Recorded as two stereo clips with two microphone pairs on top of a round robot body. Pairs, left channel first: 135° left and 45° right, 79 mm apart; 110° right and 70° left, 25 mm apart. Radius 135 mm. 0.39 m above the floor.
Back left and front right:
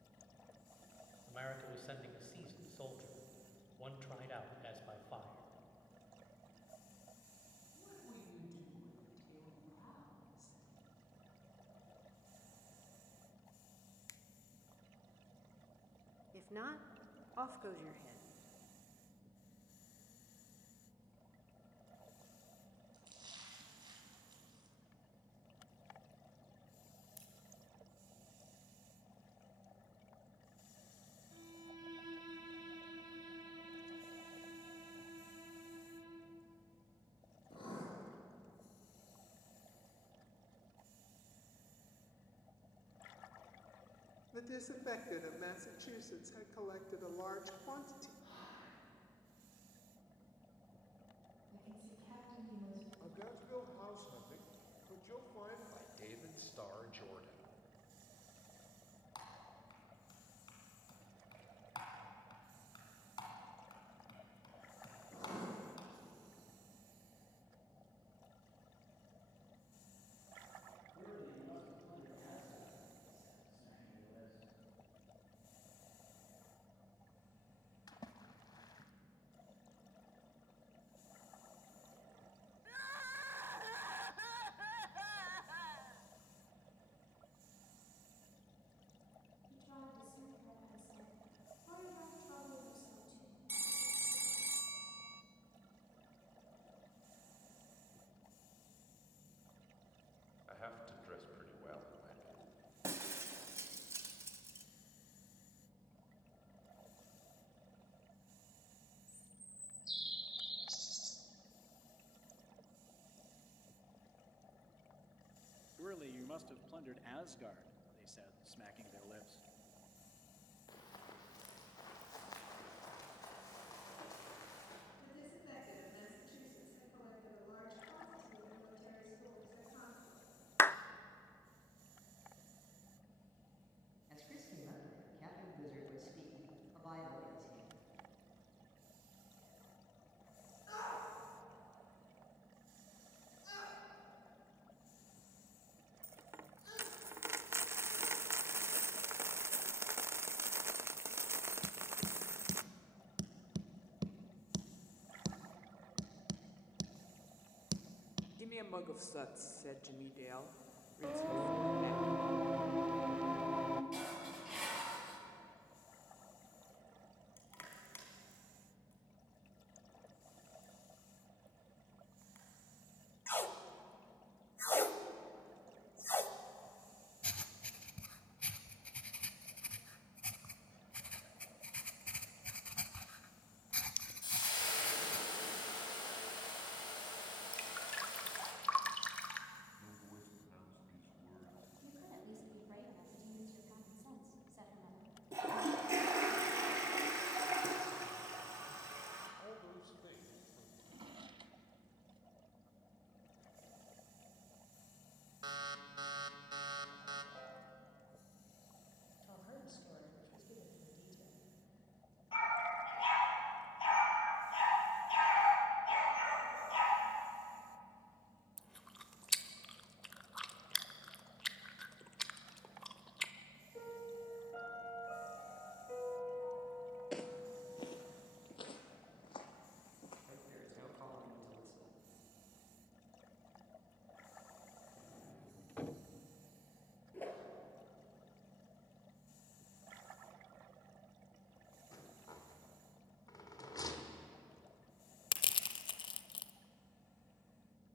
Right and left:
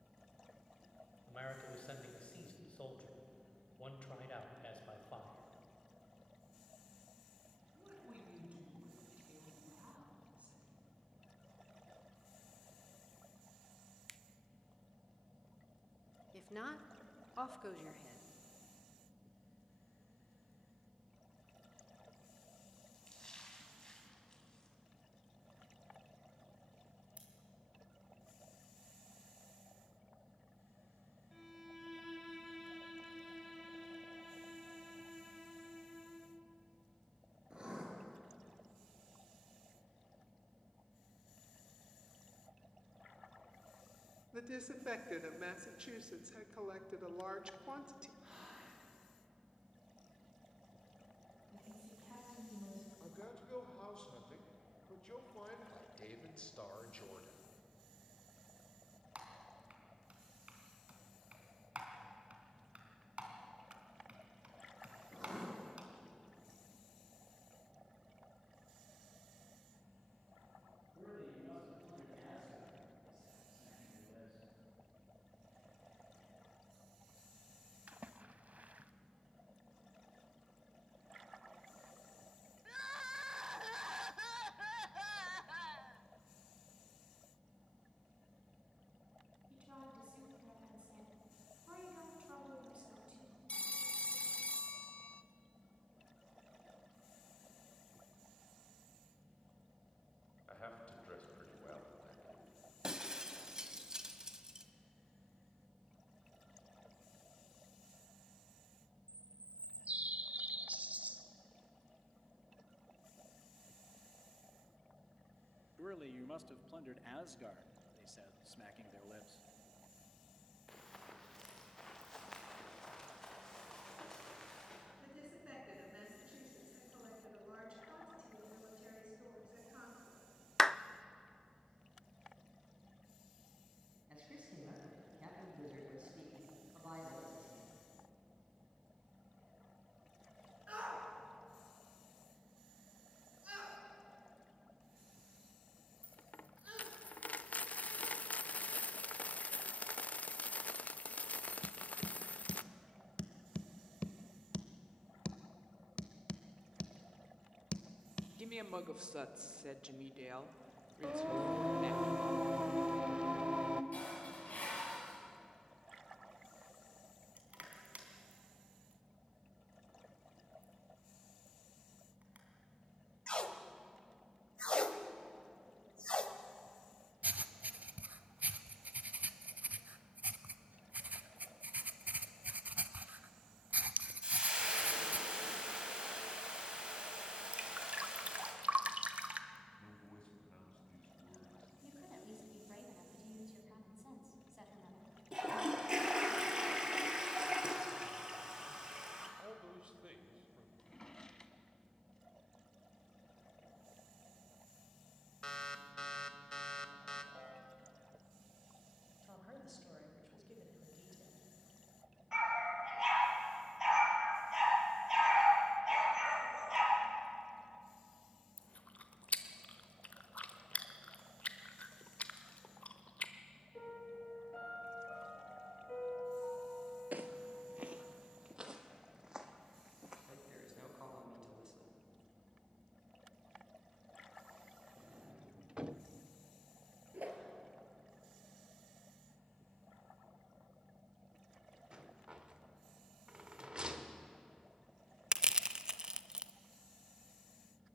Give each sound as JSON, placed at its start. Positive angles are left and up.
{"t": 1.3, "sound": "a man speaking", "azimuth_deg": -150, "distance_m": 3.5}
{"t": 7.8, "sound": "a woman speaking", "azimuth_deg": 85, "distance_m": 6.0}
{"t": 14.1, "sound": "a finger snap", "azimuth_deg": 170, "distance_m": 0.6}
{"t": 16.3, "sound": "a woman speaking", "azimuth_deg": -30, "distance_m": 1.4}
{"t": 22.9, "sound": "a splash", "azimuth_deg": -50, "distance_m": 3.5}
{"t": 27.2, "sound": "scissors", "azimuth_deg": 40, "distance_m": 4.5}
{"t": 31.3, "sound": "a violin", "azimuth_deg": -15, "distance_m": 2.5}
{"t": 37.5, "sound": "writing", "azimuth_deg": 120, "distance_m": 5.0}
{"t": 44.3, "sound": "a woman speaking", "azimuth_deg": 95, "distance_m": 1.8}
{"t": 48.2, "sound": "whispering", "azimuth_deg": 125, "distance_m": 9.0}
{"t": 51.5, "sound": "a woman speaking", "azimuth_deg": -10, "distance_m": 5.5}
{"t": 53.0, "sound": "a man speaking", "azimuth_deg": -175, "distance_m": 2.0}
{"t": 55.7, "sound": "a man speaking", "azimuth_deg": -155, "distance_m": 1.9}
{"t": 59.1, "sound": "typing on a keyboard", "azimuth_deg": 105, "distance_m": 3.5}
{"t": 65.1, "sound": "writing", "azimuth_deg": 170, "distance_m": 9.5}
{"t": 71.0, "sound": "a man speaking", "azimuth_deg": 125, "distance_m": 9.5}
{"t": 77.9, "sound": "a splash", "azimuth_deg": 95, "distance_m": 0.9}
{"t": 82.7, "sound": "crying", "azimuth_deg": 5, "distance_m": 0.6}
{"t": 89.5, "sound": "a woman speaking", "azimuth_deg": 105, "distance_m": 6.0}
{"t": 93.5, "sound": "a phone ringing", "azimuth_deg": -95, "distance_m": 0.9}
{"t": 100.5, "sound": "a man speaking", "azimuth_deg": -145, "distance_m": 3.5}
{"t": 102.8, "sound": "breaking glass", "azimuth_deg": 5, "distance_m": 1.6}
{"t": 109.1, "sound": "a bird", "azimuth_deg": 40, "distance_m": 0.6}
{"t": 115.8, "sound": "a man speaking", "azimuth_deg": 10, "distance_m": 1.2}
{"t": 120.7, "sound": "running footsteps", "azimuth_deg": 165, "distance_m": 3.0}
{"t": 125.0, "sound": "a woman speaking", "azimuth_deg": 110, "distance_m": 7.5}
{"t": 130.6, "sound": "a clap", "azimuth_deg": 175, "distance_m": 0.7}
{"t": 134.1, "sound": "a man speaking", "azimuth_deg": 35, "distance_m": 4.0}
{"t": 140.7, "sound": "a shout", "azimuth_deg": 90, "distance_m": 5.5}
{"t": 146.0, "sound": "a dropped coin", "azimuth_deg": -100, "distance_m": 0.6}
{"t": 151.6, "sound": "tapping", "azimuth_deg": -70, "distance_m": 0.7}
{"t": 158.4, "sound": "a woman speaking", "azimuth_deg": 75, "distance_m": 1.6}
{"t": 161.0, "sound": "singing", "azimuth_deg": 25, "distance_m": 1.3}
{"t": 163.9, "sound": "dishes clattering", "azimuth_deg": -130, "distance_m": 8.0}
{"t": 167.4, "sound": "crushing", "azimuth_deg": 70, "distance_m": 3.5}
{"t": 173.3, "sound": "tape being pulled", "azimuth_deg": -160, "distance_m": 1.1}
{"t": 177.2, "sound": "writing", "azimuth_deg": 60, "distance_m": 0.6}
{"t": 184.2, "sound": "frying", "azimuth_deg": 105, "distance_m": 4.5}
{"t": 187.5, "sound": "dripping", "azimuth_deg": 55, "distance_m": 1.7}
{"t": 189.8, "sound": "a man speaking", "azimuth_deg": -160, "distance_m": 4.0}
{"t": 191.8, "sound": "a woman speaking", "azimuth_deg": -5, "distance_m": 5.0}
{"t": 195.3, "sound": "a toilet flushing", "azimuth_deg": 5, "distance_m": 3.0}
{"t": 199.4, "sound": "a man speaking", "azimuth_deg": 95, "distance_m": 3.0}
{"t": 200.8, "sound": "a drawer", "azimuth_deg": -50, "distance_m": 1.1}
{"t": 205.4, "sound": "an alarm", "azimuth_deg": -45, "distance_m": 1.7}
{"t": 207.3, "sound": "a piano", "azimuth_deg": 40, "distance_m": 7.0}
{"t": 209.2, "sound": "a woman speaking", "azimuth_deg": 155, "distance_m": 3.5}
{"t": 212.3, "sound": "a dog barking", "azimuth_deg": 135, "distance_m": 5.0}
{"t": 218.6, "sound": "chewing", "azimuth_deg": -140, "distance_m": 1.2}
{"t": 223.7, "sound": "a piano", "azimuth_deg": -160, "distance_m": 9.0}
{"t": 227.1, "sound": "footsteps", "azimuth_deg": 55, "distance_m": 0.5}
{"t": 230.3, "sound": "a man speaking", "azimuth_deg": 10, "distance_m": 5.0}
{"t": 235.0, "sound": "a sliding door", "azimuth_deg": 55, "distance_m": 0.8}
{"t": 237.1, "sound": "a whoosh", "azimuth_deg": 65, "distance_m": 3.0}
{"t": 241.9, "sound": "a rattle", "azimuth_deg": 95, "distance_m": 2.0}
{"t": 245.3, "sound": "crushing", "azimuth_deg": 125, "distance_m": 0.8}